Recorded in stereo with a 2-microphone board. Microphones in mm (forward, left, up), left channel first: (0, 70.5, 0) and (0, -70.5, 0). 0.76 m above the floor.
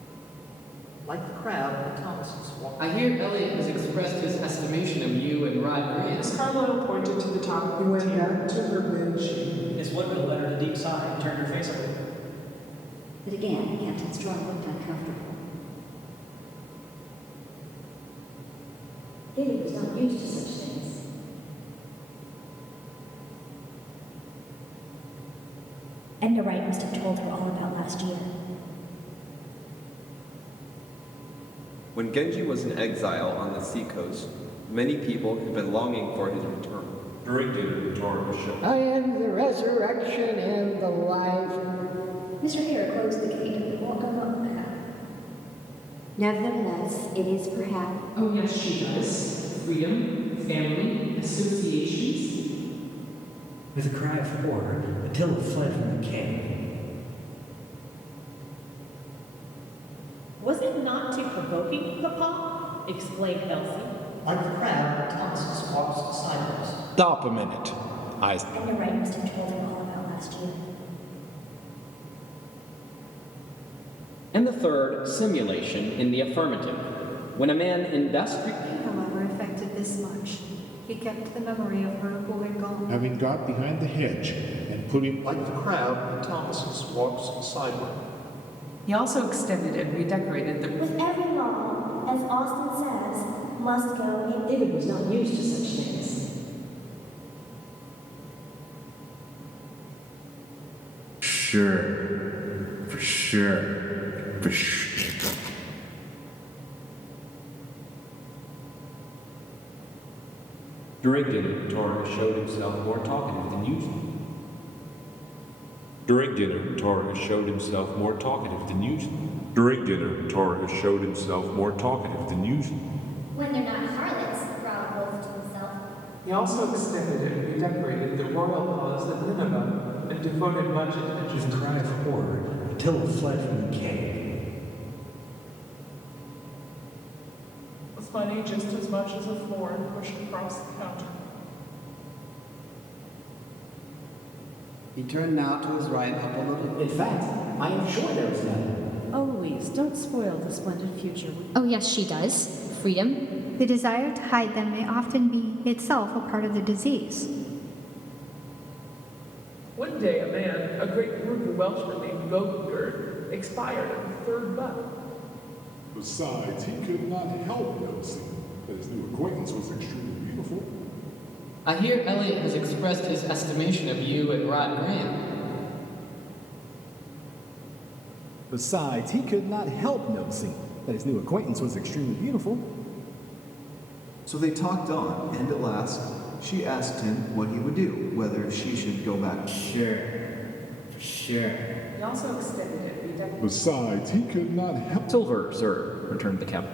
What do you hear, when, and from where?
1.1 s a man speaking: 10° right (ahead or behind), 1.6 m
2.8 s a man speaking: 20° right (ahead or behind), 2.5 m
6.2 s a woman speaking: 5° left (ahead or behind), 5 m
7.8 s a woman speaking: 30° right (ahead or behind), 2.5 m
9.8 s a man speaking: 35° right (ahead or behind), 4.5 m
13.3 s a woman speaking: 40° right (ahead or behind), 1.9 m
19.4 s a woman speaking: 20° left (ahead or behind), 3 m
26.2 s a woman speaking: 50° right (ahead or behind), 1.6 m
32.0 s a man speaking: 5° left (ahead or behind), 1.1 m
37.2 s a man speaking: 30° right (ahead or behind), 3.5 m
38.6 s a man speaking: 40° right (ahead or behind), 1.1 m
42.4 s a woman speaking: 55° right (ahead or behind), 5.5 m
46.2 s a woman speaking: 10° left (ahead or behind), 1.9 m
48.2 s a woman speaking: 25° left (ahead or behind), 4 m
53.8 s a man speaking: 75° right (ahead or behind), 2.5 m
60.4 s a woman speaking: 55° right (ahead or behind), 1.4 m
64.2 s a man speaking: 65° right (ahead or behind), 5 m
67.0 s a man speaking: 45° right (ahead or behind), 0.5 m
68.5 s a woman speaking: 80° right, 3.5 m
74.3 s a man speaking: 35° left (ahead or behind), 0.6 m
78.6 s a woman speaking: 10° right (ahead or behind), 2.5 m
82.9 s a man speaking: 55° right (ahead or behind), 1.1 m
85.2 s a man speaking: 30° right (ahead or behind), 1.8 m
88.9 s a woman speaking: centre (ahead or behind), 1.7 m
90.8 s a woman speaking: 50° right (ahead or behind), 4.5 m
94.5 s a woman speaking: 20° right (ahead or behind), 1.9 m
101.2 s a man speaking: 15° right (ahead or behind), 0.7 m
105.0 s tearing paper: 20° left (ahead or behind), 0.7 m
111.0 s a man speaking: 45° left (ahead or behind), 1.2 m
116.1 s a man speaking: 55° left (ahead or behind), 0.7 m
119.6 s a man speaking: 20° right (ahead or behind), 0.7 m
123.3 s a woman speaking: 40° right (ahead or behind), 4.5 m
126.2 s a woman speaking: 35° right (ahead or behind), 5 m
131.3 s a man speaking: 45° right (ahead or behind), 3 m
138.0 s a woman speaking: 15° left (ahead or behind), 3 m
145.0 s a man speaking: 65° right (ahead or behind), 1.4 m
146.8 s a man speaking: 15° right (ahead or behind), 2.5 m
149.1 s a woman speaking: 30° right (ahead or behind), 0.8 m
151.6 s a woman speaking: 30° right (ahead or behind), 0.7 m
153.6 s a woman speaking: 15° right (ahead or behind), 0.5 m
159.8 s a woman speaking: 15° right (ahead or behind), 3 m
165.9 s a man speaking: 35° right (ahead or behind), 1.7 m
171.7 s a man speaking: 35° left (ahead or behind), 1.5 m
178.5 s a man speaking: 20° right (ahead or behind), 0.6 m
184.3 s a man speaking: 20° left (ahead or behind), 1.5 m
189.5 s a man speaking: 40° left (ahead or behind), 1.8 m
191.9 s a woman speaking: 35° right (ahead or behind), 4 m
193.4 s a man speaking: 30° left (ahead or behind), 0.5 m
195.1 s a man speaking: 25° left (ahead or behind), 0.5 m